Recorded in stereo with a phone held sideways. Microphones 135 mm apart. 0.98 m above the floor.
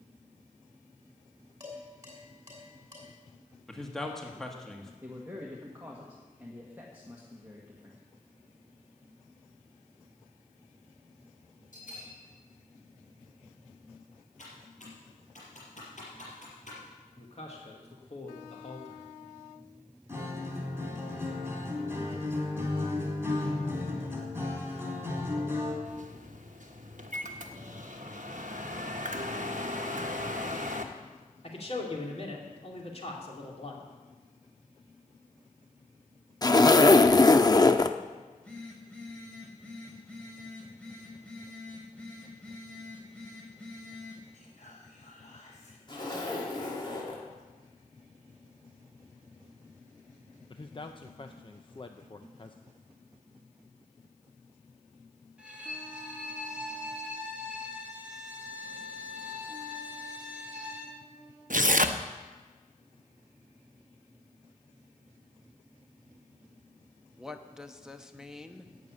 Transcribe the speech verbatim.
But his doubts and questionings... They were very different causes, and the effects must be very different. Lukashka took hold of the altar. I can show it you in a minute, only the chalk's a little blunt. But his doubts and questionings fled before his presence. What does this mean?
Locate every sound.
1.6 s dishes clattering: 25° right (ahead or behind), 5 m
3.7 s a man speaking: 5° left (ahead or behind), 1.4 m
5.0 s a man speaking: 15° right (ahead or behind), 1.6 m
11.7 s a bell: 70° left (ahead or behind), 7.5 m
14.4 s typing on a keyboard: 60° left (ahead or behind), 5 m
17.2 s a man speaking: 50° left (ahead or behind), 1.7 m
20.1 s a guitar: 20° right (ahead or behind), 2.5 m
25.9 s a microwave: 60° right (ahead or behind), 1.1 m
31.4 s a man speaking: 45° left (ahead or behind), 2.5 m
36.4 s a zipper: 25° left (ahead or behind), 0.5 m
38.2 s a phone buzzing: 10° left (ahead or behind), 4 m
44.3 s whispering: 55° left (ahead or behind), 1.0 m
45.9 s a zipper: 30° left (ahead or behind), 2.5 m
50.5 s a man speaking: 35° left (ahead or behind), 0.5 m
55.4 s a violin: 10° right (ahead or behind), 2.5 m
61.5 s tearing paper: 65° right (ahead or behind), 0.7 m
67.2 s a woman speaking: 5° right (ahead or behind), 1.0 m